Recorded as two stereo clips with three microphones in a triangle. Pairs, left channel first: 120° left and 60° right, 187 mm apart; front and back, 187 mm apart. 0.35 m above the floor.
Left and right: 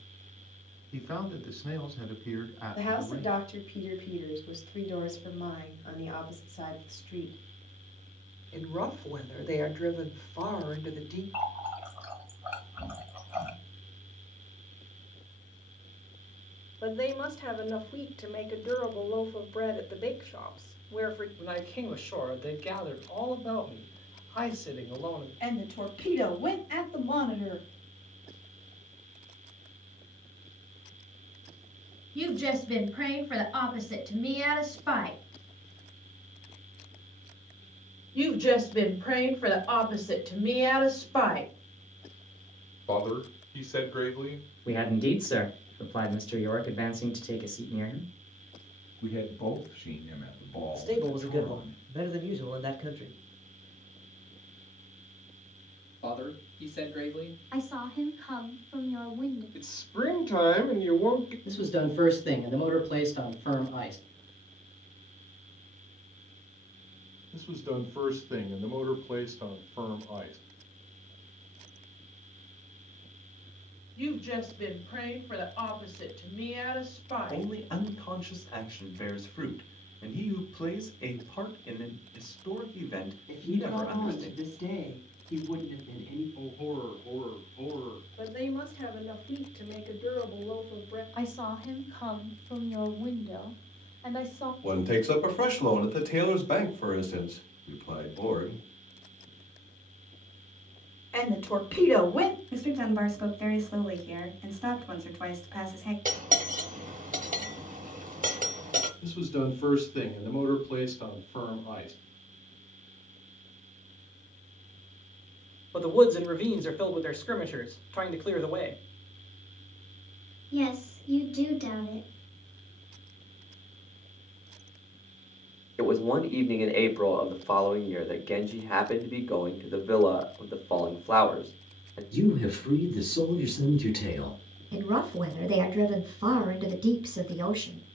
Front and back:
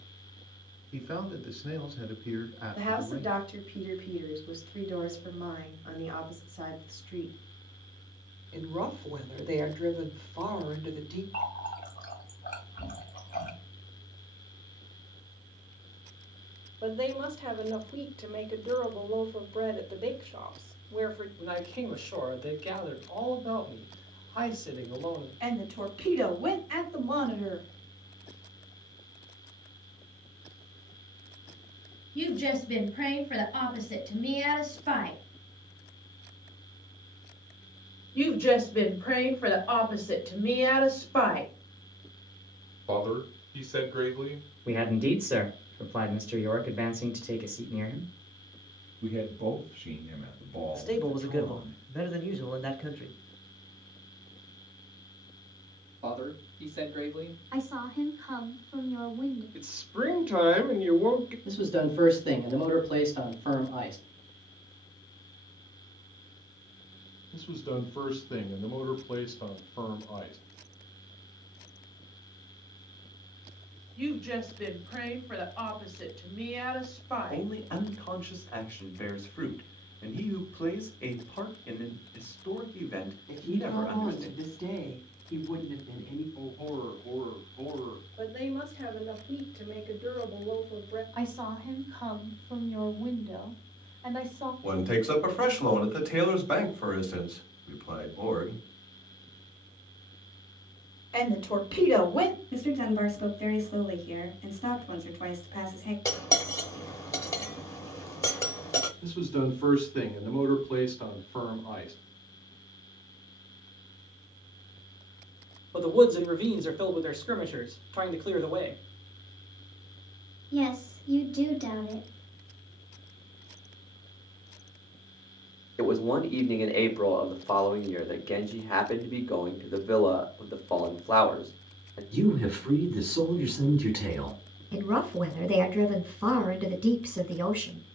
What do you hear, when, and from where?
0.9 s a man speaking: 175° right, 1.1 m
2.8 s a woman speaking: 140° left, 1.9 m
8.5 s a woman speaking: 160° left, 1.0 m
11.3 s a running tap: 15° left, 1.0 m
16.8 s a woman speaking: 160° left, 0.9 m
21.4 s a man speaking: 175° left, 1.0 m
25.4 s a woman speaking: 135° left, 2 m
32.1 s a woman speaking: 25° left, 2 m
38.1 s a woman speaking: 70° left, 1.3 m
42.9 s a man speaking: 150° left, 1.3 m
44.6 s a man speaking: 110° left, 1.3 m
49.0 s a man speaking: 155° left, 1.4 m
50.7 s a man speaking: 80° right, 0.9 m
56.0 s a man speaking: 130° left, 1.9 m
57.5 s a woman speaking: 145° right, 1.2 m
59.5 s a woman speaking: 110° left, 0.9 m
61.5 s a man speaking: 120° left, 2 m
67.3 s a man speaking: 15° right, 0.8 m
74.0 s a woman speaking: 90° left, 1.4 m
77.3 s a man speaking: 70° left, 1.3 m
83.3 s a woman speaking: 75° left, 2 m
86.3 s a man speaking: 115° left, 2 m
88.2 s a woman speaking: 115° left, 1.6 m
91.1 s a woman speaking: 145° left, 1.3 m
94.6 s a man speaking: 100° left, 2.0 m
101.1 s a woman speaking: 50° left, 1.1 m
102.5 s a woman speaking: 30° left, 1.7 m
106.0 s cutlery clinking: 70° right, 0.6 m
109.0 s a man speaking: 80° left, 1.9 m
115.7 s a man speaking: 170° right, 0.9 m
120.5 s a woman speaking: 120° left, 2 m
125.8 s a man speaking: 55° left, 1.0 m
132.1 s a man speaking: 100° left, 2.5 m
134.7 s a woman speaking: 105° right, 1.1 m